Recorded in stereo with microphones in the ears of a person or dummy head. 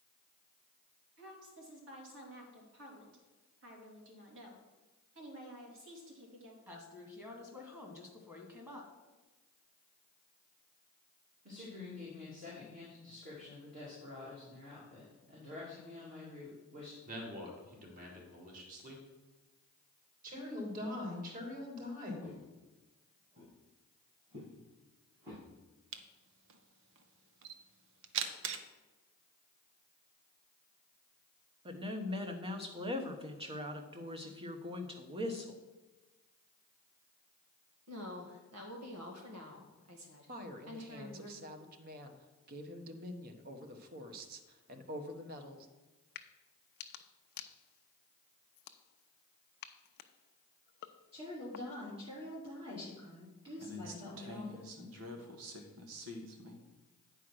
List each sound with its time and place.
1.2 s a woman speaking: 70° right (ahead or behind), 3 m
6.7 s a woman speaking: 15° right (ahead or behind), 2 m
11.4 s a woman speaking: 40° right (ahead or behind), 2.5 m
17.1 s a man speaking: 45° right (ahead or behind), 2 m
20.2 s a woman speaking: 45° right (ahead or behind), 3.5 m
22.2 s footsteps: 35° right (ahead or behind), 4 m; by 25.4 s 40° right (ahead or behind), 7 m
25.9 s a camera shutter: 65° right (ahead or behind), 0.6 m
31.6 s a woman speaking: 30° right (ahead or behind), 1.0 m
37.9 s a woman speaking: 85° right, 1.9 m
40.3 s a woman speaking: 50° right (ahead or behind), 1.1 m
46.1 s a crack: 55° left (ahead or behind), 0.6 m
51.1 s a woman speaking: 30° right (ahead or behind), 5 m
53.6 s a man speaking: 80° right, 1.6 m